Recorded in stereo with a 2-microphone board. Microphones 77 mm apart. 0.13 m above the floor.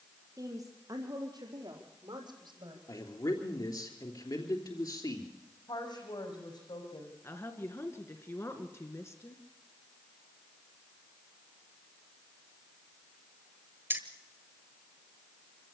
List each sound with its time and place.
0.4 s a woman speaking: 50° right (ahead or behind), 4 m; by 2.8 s 75° right (ahead or behind), 5 m
2.9 s a man speaking: 55° left (ahead or behind), 3 m
5.7 s a woman speaking: 70° left (ahead or behind), 6 m
7.2 s a woman speaking: 35° left (ahead or behind), 2 m
13.9 s keys jangling: 30° right (ahead or behind), 1.3 m